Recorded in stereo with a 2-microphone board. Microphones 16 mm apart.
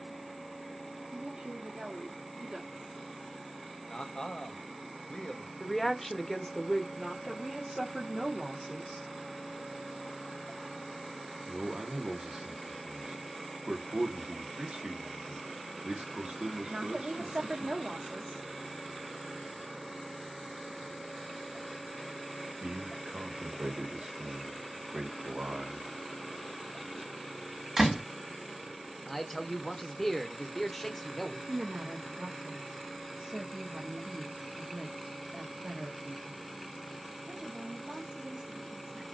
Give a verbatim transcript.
Aha, really? The reaction against the wig, not that we had suffered no losses. No other losses were according to the Christian religion. This costume was not that we had suffered no losses. He contemplated his friend's grateful eyes. I tell you, watch his beard. If his beard shakes, you know it. No matter what it is, Sir Hugh had indeed lived a better occasion.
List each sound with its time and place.
1.1 s a woman speaking: 60° right (ahead or behind), 0.8 m
3.9 s a man speaking: 50° left (ahead or behind), 0.7 m
5.6 s a woman speaking: 10° left (ahead or behind), 0.5 m
7.0 s a woman speaking: 5° right (ahead or behind), 0.8 m
11.5 s a man speaking: 90° right, 0.8 m
16.7 s a woman speaking: 60° right (ahead or behind), 1.0 m
22.6 s a man speaking: 85° right, 1.0 m
27.8 s a door slam: 20° right (ahead or behind), 1.3 m
29.1 s a man speaking: 20° left (ahead or behind), 0.6 m
31.5 s a woman speaking: 65° right (ahead or behind), 0.9 m
37.3 s a woman speaking: 65° right (ahead or behind), 1.5 m